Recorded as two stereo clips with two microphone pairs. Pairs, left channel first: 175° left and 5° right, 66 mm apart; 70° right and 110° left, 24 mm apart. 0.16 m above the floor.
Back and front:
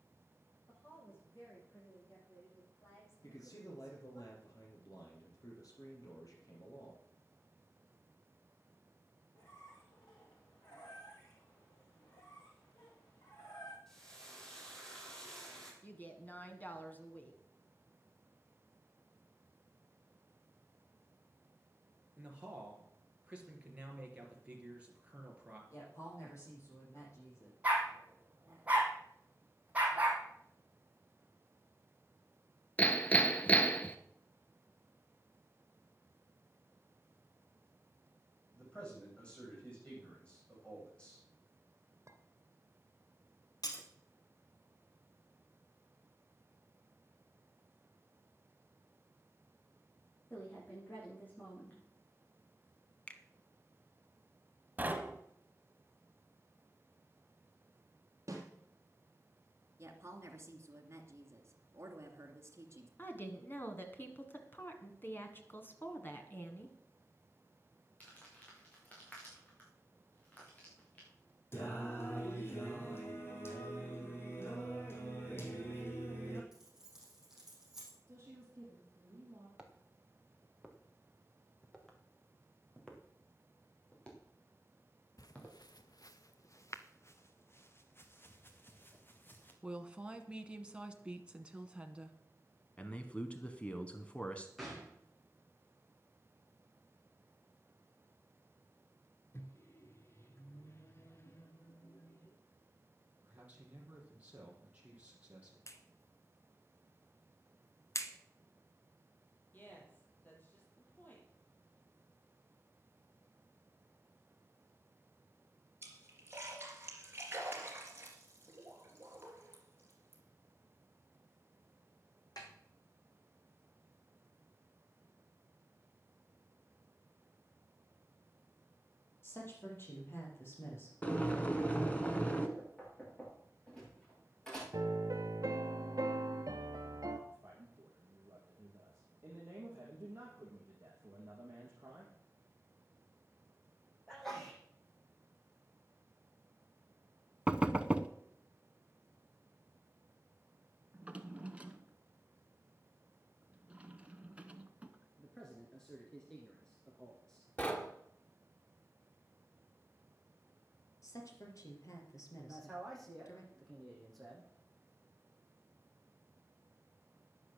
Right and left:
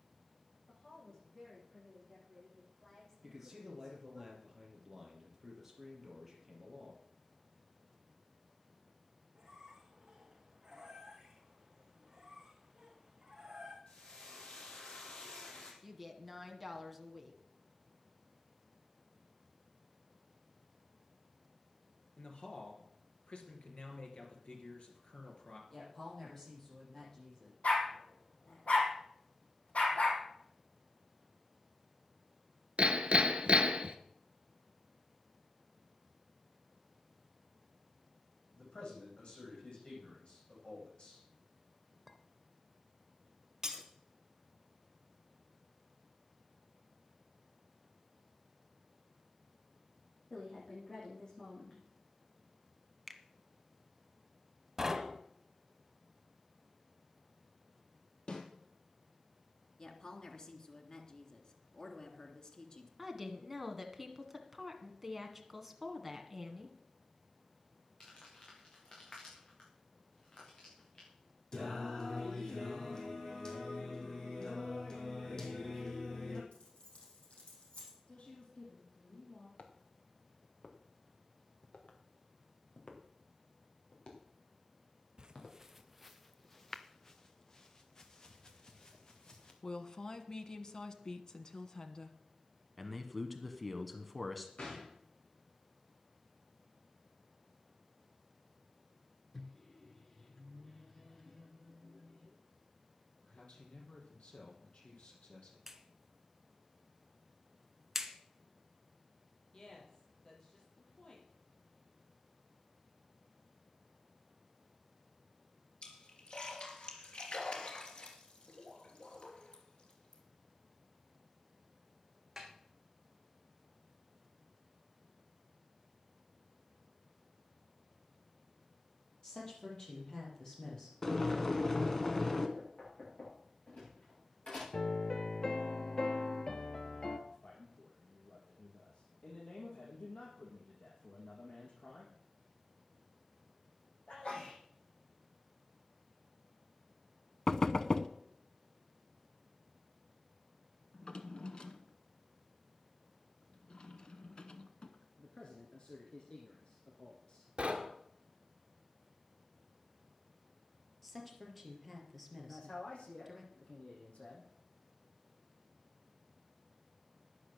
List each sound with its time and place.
0.7 s a woman speaking: 130° right, 8 m; by 4.2 s 145° right, 8 m
3.2 s a man speaking: 170° right, 4.5 m
9.3 s a squeak: 170° left, 4 m
13.9 s frying: 110° right, 4 m
15.8 s a woman speaking: 170° right, 1.7 m
22.2 s a man speaking: 75° right, 3.5 m
25.7 s a woman speaking: 145° right, 7.5 m
27.6 s a dog barking: 75° right, 3.5 m
32.8 s hammering: 110° left, 1.1 m
38.5 s a man speaking: 115° right, 9.5 m
42.1 s a clink: 10° left, 1.4 m
43.6 s breaking glass: 170° left, 2 m
50.3 s a woman speaking: 125° right, 8.5 m
53.1 s a finger snap: 155° right, 1.1 m
54.8 s knocking: 45° left, 1.6 m
58.3 s a snare drum: 50° right, 3 m
59.8 s a woman speaking: 40° right, 2.5 m
63.0 s a woman speaking: 170° right, 1.7 m
68.0 s crumpling: 120° right, 6 m
71.5 s singing: 135° right, 3.5 m
76.5 s keys jangling: 90° right, 5.5 m
78.1 s a woman speaking: 55° right, 5 m
79.6 s footsteps: 85° right, 2.5 m; by 85.6 s 120° right, 5.5 m
85.2 s footsteps: 155° left, 0.6 m; by 89.5 s 130° right, 3 m
89.6 s a woman speaking: 70° right, 1.4 m
92.8 s a man speaking: 160° right, 1.1 m
94.6 s a gunshot: 100° right, 5 m
99.3 s a microwave: 150° right, 1.5 m
103.2 s a man speaking: 75° right, 4.5 m
105.7 s a clap: straight behind, 1.4 m
109.5 s a woman speaking: 130° right, 5.5 m
115.8 s a splash: 55° right, 3.5 m
122.4 s a snare drum: 175° right, 3.5 m
129.2 s a woman speaking: 135° right, 4.5 m
131.0 s boiling: 135° right, 1.7 m
132.6 s knocking: 110° right, 9 m
134.7 s a piano: 20° right, 1.3 m
137.3 s a man speaking: 65° right, 4 m
144.1 s a sneeze: 105° right, 7.5 m
147.5 s knocking: 60° right, 0.8 m
150.9 s a drawer: 70° right, 0.9 m
155.2 s a man speaking: 110° right, 1.9 m
157.6 s knocking: 115° left, 2 m
161.0 s a woman speaking: 160° right, 3.5 m
162.5 s a man speaking: 100° right, 6.5 m